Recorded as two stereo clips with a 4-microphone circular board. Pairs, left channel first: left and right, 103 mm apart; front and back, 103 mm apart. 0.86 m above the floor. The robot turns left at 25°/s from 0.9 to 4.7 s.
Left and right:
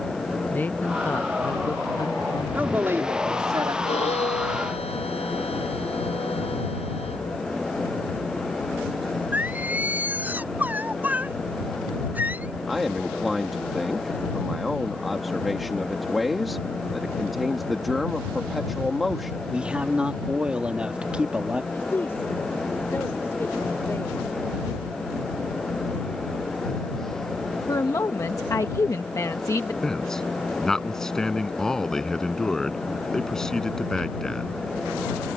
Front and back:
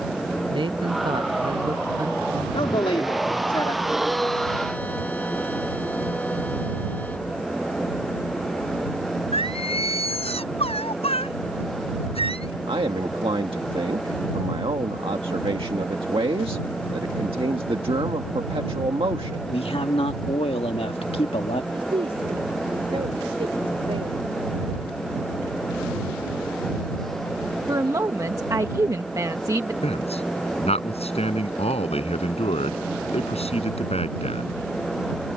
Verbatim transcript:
Ini Kak, aku kan Oh boleh bicara. I am inclined to think, from my own observation of its ways, that it contains the germ of perpetual motion. We have not oil enough to keep a weapon. For a moment, I even fancied that... Yes, notwithstanding all they had endured, they proceeded to Baghdad.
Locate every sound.
0.5 s a man speaking: 160° left; by 3.5 s 95° left
2.5 s a man speaking: 15° right; by 3.8 s 45° right
3.9 s a violin: 95° left; by 7.4 s 75° left
9.3 s singing: 15° right
12.7 s a man speaking: straight behind
19.5 s a man speaking: 10° right
21.7 s a woman speaking: 160° left
27.7 s a woman speaking: 140° left
29.8 s a man speaking: 5° left